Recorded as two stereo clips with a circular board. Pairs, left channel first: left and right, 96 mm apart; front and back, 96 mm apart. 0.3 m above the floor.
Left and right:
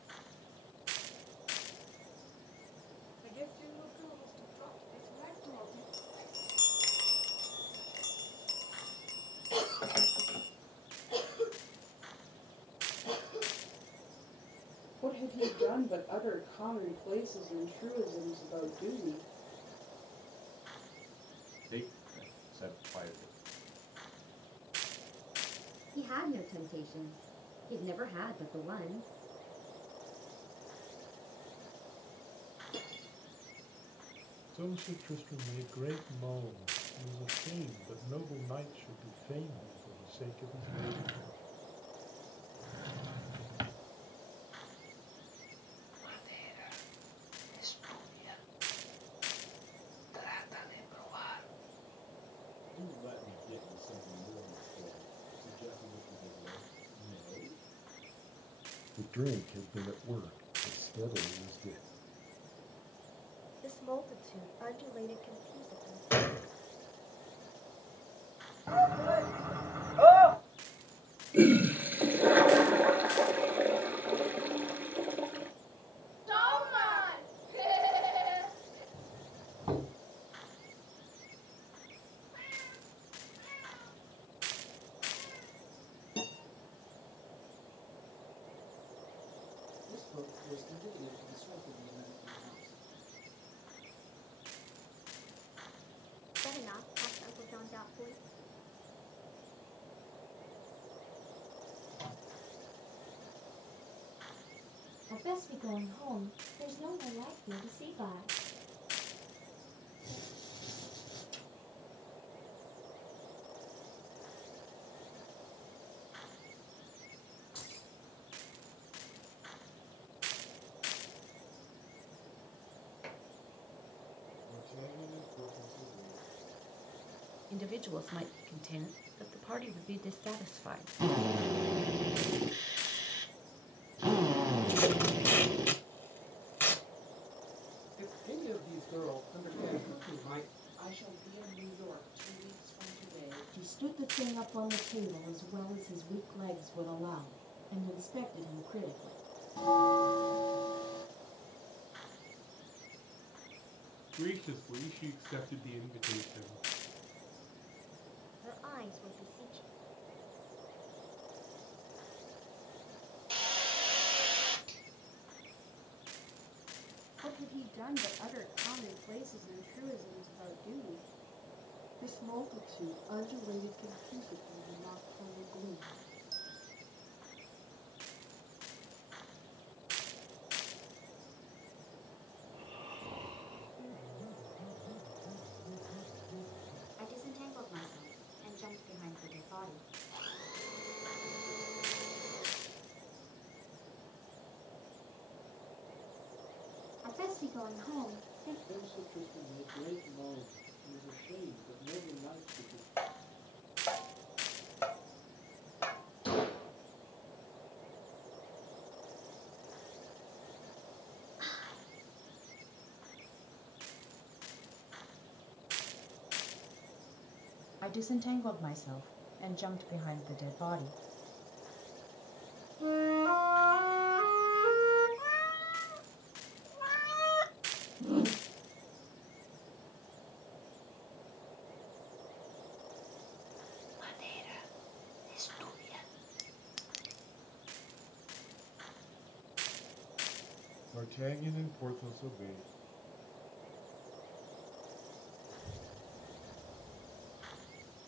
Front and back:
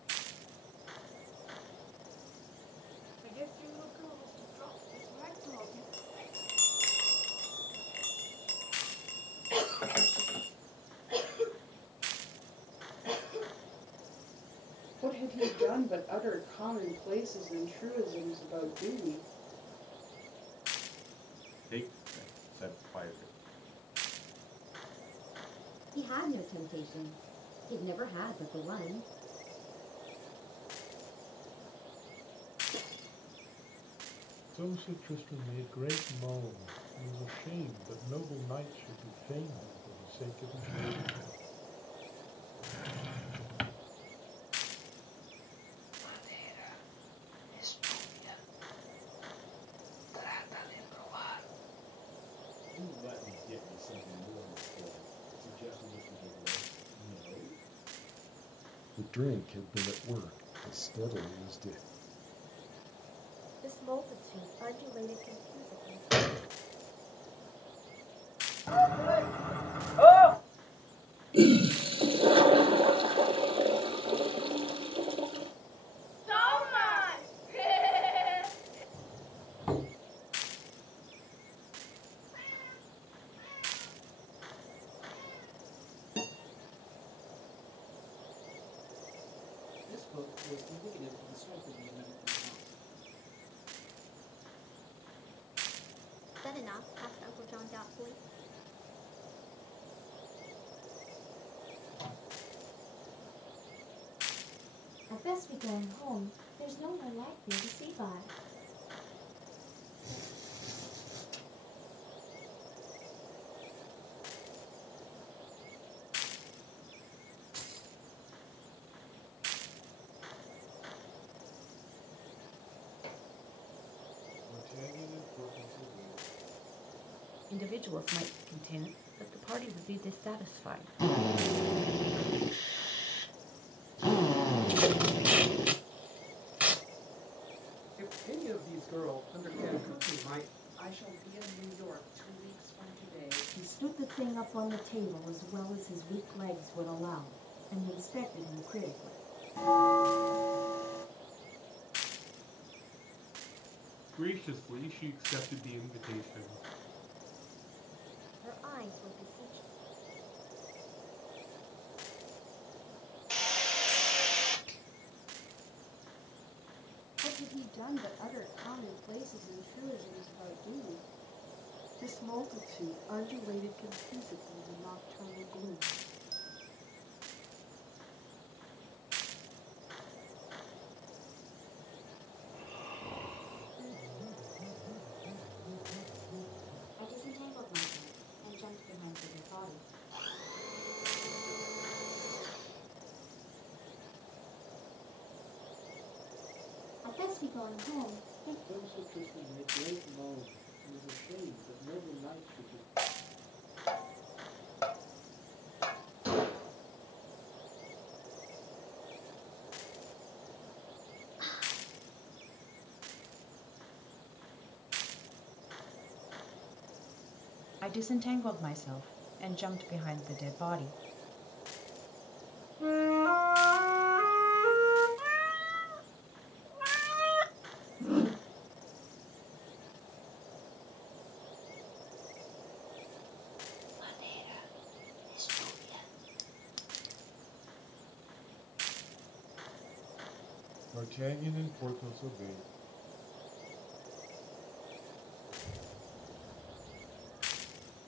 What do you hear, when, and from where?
3.2 s a woman speaking: 110° left, 3 m; by 5.8 s 75° left, 2.5 m
5.9 s a chime: 60° left, 0.7 m
9.5 s a cough: 105° left, 6.5 m
15.0 s a woman speaking: 95° left, 7 m
21.7 s a man speaking: 65° right, 2 m
25.9 s a woman speaking: 40° right, 3.5 m
32.7 s cutlery clinking: 125° left, 6.5 m
34.5 s a man speaking: 35° right, 1.5 m
40.6 s a drawer: 80° right, 1.1 m
46.0 s whispering: 50° left, 2.5 m
52.8 s a man speaking: 90° left, 5.5 m
59.0 s a man speaking: 100° right, 0.9 m
63.6 s a woman speaking: 155° left, 1.1 m
66.1 s a gunshot: 95° left, 0.7 m
68.7 s a shout: 50° right, 1.4 m
71.3 s a toilet flushing: 160° right, 0.7 m
76.3 s laughter: 65° right, 1.4 m
78.9 s a doorbell: 90° right, 3.5 m
82.3 s a cat meowing: 55° left, 3 m
86.2 s a guitar: 105° left, 4.5 m
89.9 s a man speaking: 100° right, 1.9 m
96.4 s a woman speaking: 85° left, 0.9 m
101.9 s a microwave: 35° right, 4 m
105.1 s a woman speaking: 50° right, 4 m
110.0 s crumpling: 130° left, 6 m
111.3 s a snare drum: 55° right, 4.5 m
117.5 s keys jangling: 90° left, 7 m
123.0 s dishes clattering: 5° right, 2.5 m
124.5 s a man speaking: 95° left, 3.5 m
127.5 s a woman speaking: 150° right, 0.9 m
131.0 s a drill: 45° right, 2.5 m
134.7 s tape being pulled: 125° left, 1.1 m
138.0 s a man speaking: 105° left, 5 m
139.5 s a drawer: 125° left, 6.5 m
140.8 s a woman speaking: 60° right, 5 m
143.5 s a woman speaking: 65° right, 3 m
149.6 s a bell: 60° left, 0.8 m
154.2 s a man speaking: 85° left, 3 m
158.4 s a woman speaking: 150° right, 1.0 m
163.3 s hammering: 80° right, 1.8 m
164.7 s a finger snap: 70° right, 3.5 m
167.2 s a woman speaking: 30° right, 1.9 m
172.0 s a woman speaking: 90° right, 2 m
176.3 s a bell: 140° right, 0.7 m
182.4 s snoring: 60° right, 4 m
183.8 s a piano: 110° left, 6 m
187.0 s a woman speaking: 10° left, 3 m
190.1 s a blender: 130° left, 5 m
197.0 s a woman speaking: 25° right, 3.5 m
198.7 s a man speaking: 110° left, 5 m
203.0 s tapping: 40° left, 1.5 m
206.2 s a gunshot: 110° left, 3.5 m
211.4 s whispering: 40° right, 5 m
217.8 s a woman speaking: 85° left, 1.2 m
222.8 s a flute: 115° right, 1.7 m
225.2 s a cat meowing: 110° left, 0.6 m
228.0 s a whoosh: 95° right, 3 m
234.0 s whispering: 155° left, 1.8 m
236.4 s a clink: 5° right, 0.6 m
240.9 s a man speaking: 125° left, 1.0 m
245.5 s a child speaking: 90° right, 3.5 m